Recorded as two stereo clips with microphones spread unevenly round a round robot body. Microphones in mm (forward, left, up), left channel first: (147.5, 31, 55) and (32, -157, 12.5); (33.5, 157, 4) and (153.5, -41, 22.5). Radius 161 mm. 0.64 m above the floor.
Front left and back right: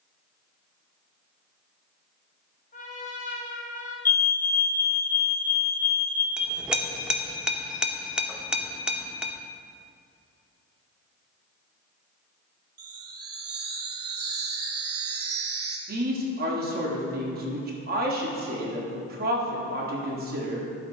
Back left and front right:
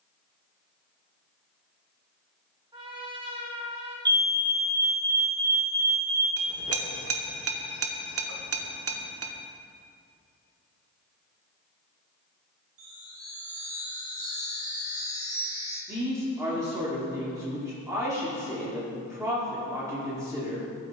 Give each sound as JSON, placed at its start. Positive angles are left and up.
{"t": 2.7, "sound": "a trumpet", "azimuth_deg": 10, "distance_m": 3.0}
{"t": 4.0, "sound": "a fire alarm", "azimuth_deg": 10, "distance_m": 2.0}
{"t": 6.4, "sound": "a clink", "azimuth_deg": -40, "distance_m": 0.9}
{"t": 12.8, "sound": "a chime", "azimuth_deg": -110, "distance_m": 0.9}
{"t": 15.9, "sound": "a man speaking", "azimuth_deg": -140, "distance_m": 1.4}